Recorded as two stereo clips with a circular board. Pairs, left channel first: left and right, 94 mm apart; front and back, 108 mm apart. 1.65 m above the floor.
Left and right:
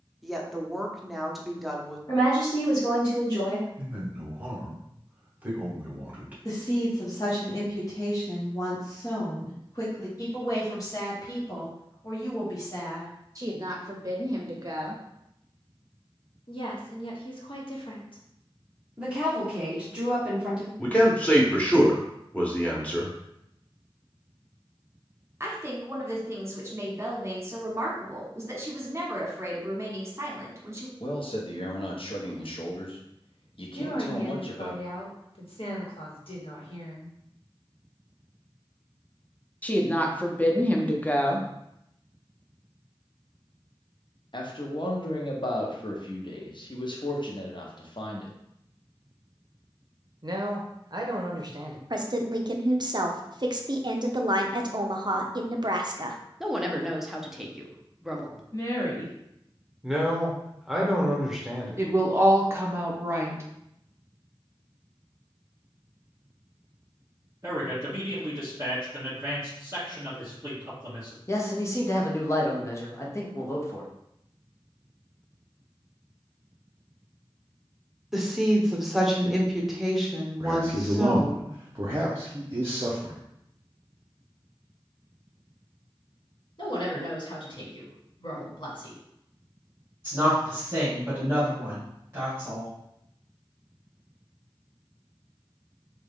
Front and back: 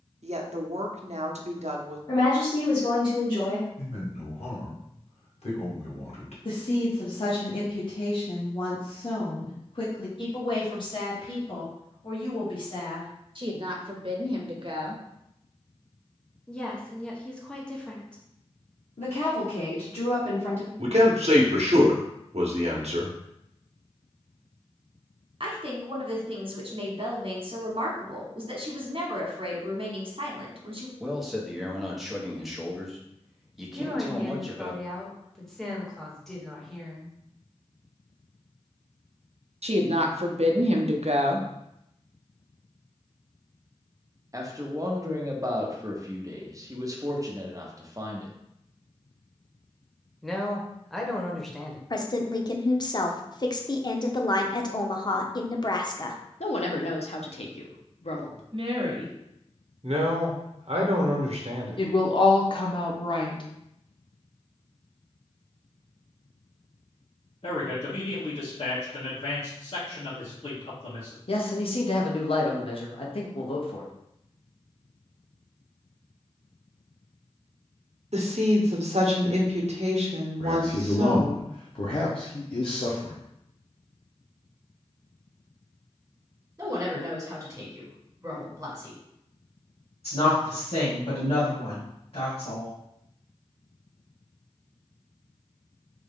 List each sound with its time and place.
0.2 s a woman speaking: straight behind, 0.6 m
2.1 s a woman speaking: 40° left, 1.1 m
3.8 s a man speaking: 15° right, 1.2 m
6.5 s a woman speaking: 40° left, 0.9 m
10.2 s a woman speaking: 40° left, 1.4 m
13.3 s a woman speaking: 140° right, 0.6 m
16.5 s a woman speaking: 80° left, 0.9 m
19.0 s a woman speaking: 10° right, 1.1 m
20.8 s a man speaking: 165° left, 0.7 m
25.4 s a woman speaking: 150° right, 0.9 m
31.0 s a man speaking: 90° left, 0.8 m
33.8 s a woman speaking: 85° left, 1.1 m
39.6 s a woman speaking: 165° left, 0.5 m
44.3 s a man speaking: 120° left, 0.7 m
50.2 s a man speaking: 85° right, 0.6 m
51.9 s a woman speaking: 50° right, 0.5 m
56.4 s a woman speaking: 5° right, 0.6 m
58.5 s a woman speaking: 145° left, 0.9 m
59.8 s a man speaking: 175° right, 0.8 m
61.8 s a woman speaking: 30° right, 0.7 m
67.4 s a man speaking: 30° right, 1.9 m
71.3 s a man speaking: 30° left, 0.7 m
78.1 s a woman speaking: 175° right, 0.8 m
80.4 s a man speaking: 35° right, 0.6 m
86.6 s a woman speaking: 115° left, 1.4 m
90.0 s a woman speaking: 25° right, 1.6 m